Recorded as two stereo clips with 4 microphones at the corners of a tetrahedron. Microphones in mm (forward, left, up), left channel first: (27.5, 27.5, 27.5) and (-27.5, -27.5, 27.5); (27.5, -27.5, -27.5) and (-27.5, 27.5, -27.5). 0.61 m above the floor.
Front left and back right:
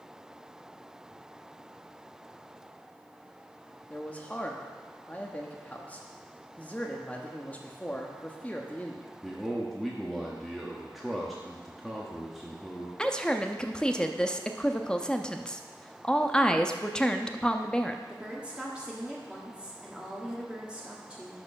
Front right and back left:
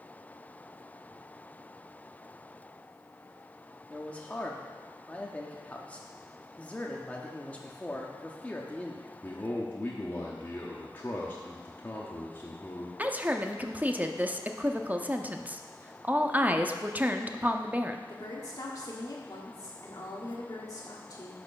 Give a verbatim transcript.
There was harm by a vacant house, deserted by the English before for fear of the Indian. The old legal idea of a trust is the confidence included. As Hermann completed this equivocal sentence, all eyes were turned upon the Baron. The bird stopped singing at once, and all the other birds stopped too.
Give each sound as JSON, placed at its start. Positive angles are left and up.
{"t": 3.9, "sound": "a man speaking", "azimuth_deg": 0, "distance_m": 0.9}
{"t": 9.2, "sound": "a man speaking", "azimuth_deg": -45, "distance_m": 1.2}
{"t": 13.0, "sound": "a woman speaking", "azimuth_deg": 110, "distance_m": 0.6}
{"t": 18.1, "sound": "a woman speaking", "azimuth_deg": -60, "distance_m": 1.4}